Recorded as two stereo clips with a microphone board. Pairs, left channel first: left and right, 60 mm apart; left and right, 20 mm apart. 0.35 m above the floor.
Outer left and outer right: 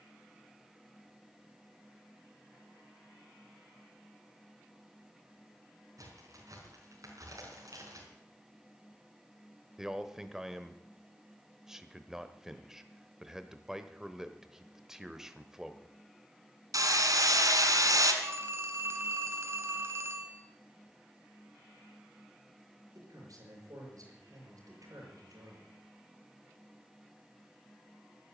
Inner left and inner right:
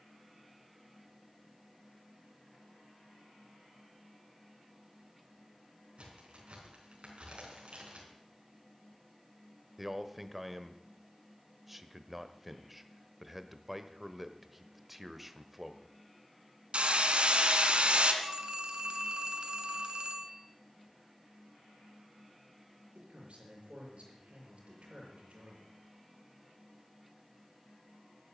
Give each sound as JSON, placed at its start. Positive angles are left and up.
{"t": 6.0, "sound": "a crack", "side_deg": -70, "distance_m": 4.5}
{"t": 9.8, "sound": "a man speaking", "side_deg": -5, "distance_m": 1.1}
{"t": 16.7, "sound": "hammering", "side_deg": -75, "distance_m": 1.9}
{"t": 18.2, "sound": "a phone ringing", "side_deg": -45, "distance_m": 1.9}
{"t": 22.9, "sound": "a man speaking", "side_deg": -75, "distance_m": 6.0}